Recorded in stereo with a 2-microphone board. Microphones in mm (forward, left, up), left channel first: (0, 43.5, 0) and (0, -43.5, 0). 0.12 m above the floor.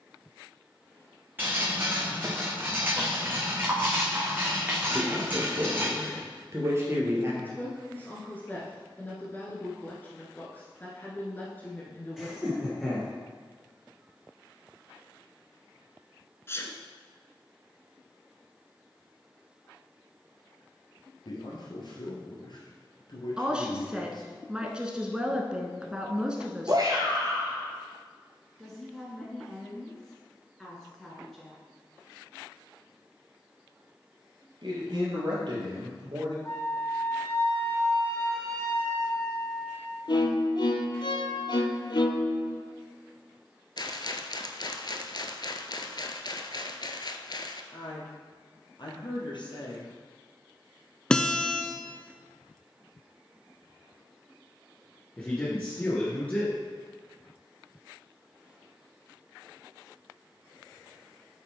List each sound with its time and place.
1.4 s dripping: 20° right (ahead or behind), 2 m
4.9 s a man speaking: 30° right (ahead or behind), 2.5 m
7.5 s a woman speaking: 20° left (ahead or behind), 1.4 m
12.2 s laughter: 5° left (ahead or behind), 2 m
16.5 s a sneeze: 30° left (ahead or behind), 1.2 m
21.2 s a man speaking: 55° left (ahead or behind), 2.5 m
23.4 s a woman speaking: 10° right (ahead or behind), 1.0 m
26.7 s a shout: 50° right (ahead or behind), 2.5 m
28.6 s a woman speaking: 5° left (ahead or behind), 1.4 m
34.6 s a man speaking: 60° right (ahead or behind), 2.5 m
36.5 s a flute: 30° left (ahead or behind), 1.7 m
40.1 s a violin: 55° left (ahead or behind), 0.9 m
43.8 s a rattle: 55° left (ahead or behind), 0.6 m
47.7 s a woman speaking: 60° left (ahead or behind), 2.5 m
51.1 s a guitar: 10° left (ahead or behind), 0.6 m
55.2 s a man speaking: 15° left (ahead or behind), 1.9 m